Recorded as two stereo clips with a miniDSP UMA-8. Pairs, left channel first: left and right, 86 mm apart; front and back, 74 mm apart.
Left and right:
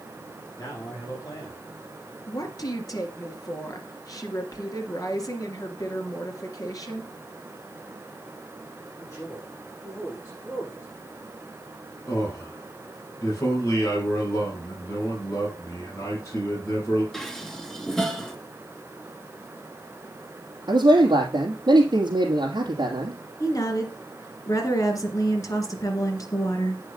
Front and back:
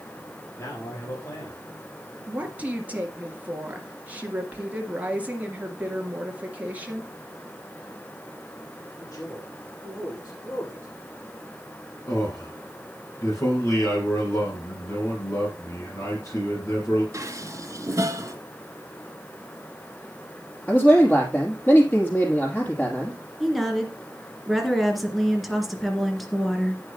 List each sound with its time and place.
0.6 s a man speaking: 45° left, 5 m; by 1.7 s 50° left, 6 m
2.3 s a woman speaking: 115° left, 2 m
9.0 s a man speaking: 35° left, 7.5 m
12.1 s a man speaking: 40° left, 4 m
17.1 s dishes clattering: 175° left, 1.3 m
20.7 s a man speaking: 65° right, 3 m
23.4 s a woman speaking: 90° left, 2 m